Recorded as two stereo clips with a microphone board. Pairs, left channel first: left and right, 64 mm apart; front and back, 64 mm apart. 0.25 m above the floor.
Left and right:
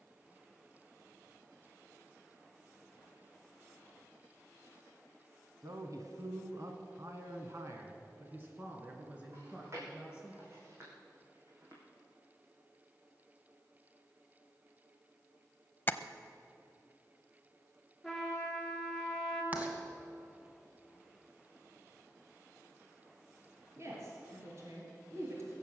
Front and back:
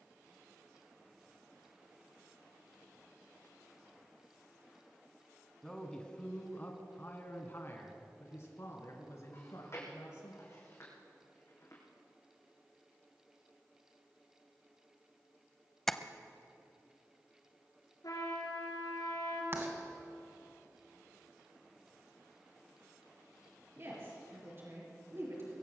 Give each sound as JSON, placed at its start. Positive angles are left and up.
{"t": 5.6, "sound": "a man speaking", "azimuth_deg": -80, "distance_m": 1.8}
{"t": 9.3, "sound": "chewing", "azimuth_deg": -45, "distance_m": 4.0}
{"t": 15.9, "sound": "tapping", "azimuth_deg": 80, "distance_m": 0.6}
{"t": 18.0, "sound": "a trumpet", "azimuth_deg": -10, "distance_m": 5.0}
{"t": 19.5, "sound": "writing", "azimuth_deg": -150, "distance_m": 2.0}
{"t": 23.8, "sound": "a woman speaking", "azimuth_deg": -135, "distance_m": 5.0}